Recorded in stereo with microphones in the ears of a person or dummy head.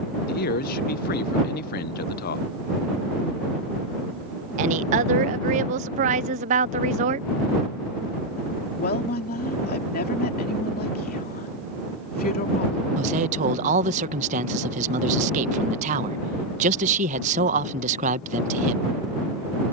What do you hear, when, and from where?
0.3 s a man speaking: 50° left (ahead or behind)
4.6 s a woman speaking: 45° right (ahead or behind)
8.8 s a woman speaking: 50° left (ahead or behind)
13.0 s a man speaking: 45° right (ahead or behind)